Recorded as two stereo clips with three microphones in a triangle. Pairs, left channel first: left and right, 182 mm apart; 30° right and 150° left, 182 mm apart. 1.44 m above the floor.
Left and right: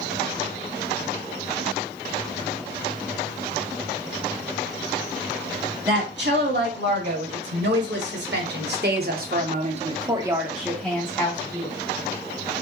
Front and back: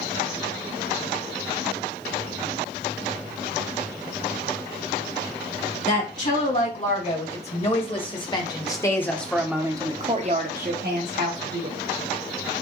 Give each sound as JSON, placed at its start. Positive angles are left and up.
{"t": 5.9, "sound": "a woman speaking", "azimuth_deg": -75, "distance_m": 2.5}